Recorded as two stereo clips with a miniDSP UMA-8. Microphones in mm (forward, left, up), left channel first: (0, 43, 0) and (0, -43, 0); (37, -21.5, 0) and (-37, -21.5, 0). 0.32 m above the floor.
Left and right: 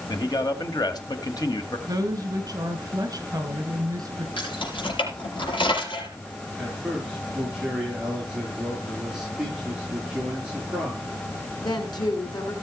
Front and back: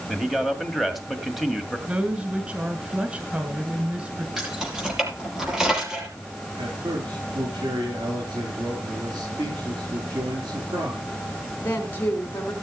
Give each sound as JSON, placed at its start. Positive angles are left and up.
{"t": 0.1, "sound": "a man speaking", "azimuth_deg": 95, "distance_m": 2.0}
{"t": 1.9, "sound": "a woman speaking", "azimuth_deg": -115, "distance_m": 2.0}
{"t": 4.4, "sound": "keys jangling", "azimuth_deg": 100, "distance_m": 5.5}
{"t": 6.6, "sound": "a man speaking", "azimuth_deg": -170, "distance_m": 4.5}
{"t": 11.6, "sound": "a woman speaking", "azimuth_deg": 60, "distance_m": 2.5}